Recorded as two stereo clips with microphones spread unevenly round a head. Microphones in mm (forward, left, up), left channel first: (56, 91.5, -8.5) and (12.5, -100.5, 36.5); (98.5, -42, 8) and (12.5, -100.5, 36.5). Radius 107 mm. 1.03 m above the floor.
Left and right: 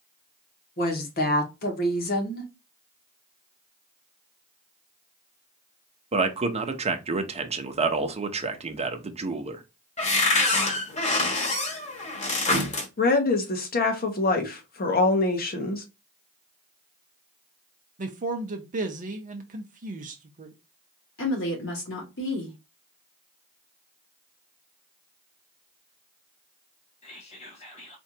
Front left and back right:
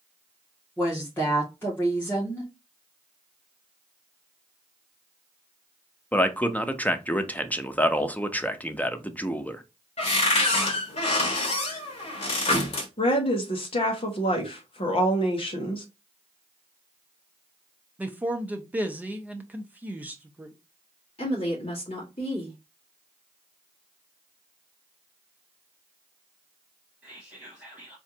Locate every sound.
0.8 s a woman speaking: 95° left, 1.2 m
6.1 s a man speaking: 40° right, 0.8 m
10.0 s a cupboard door: 20° left, 1.0 m
13.0 s a woman speaking: 45° left, 1.1 m
18.0 s a man speaking: 60° right, 0.6 m
21.2 s a woman speaking: 70° left, 1.9 m
27.0 s whispering: 120° left, 1.3 m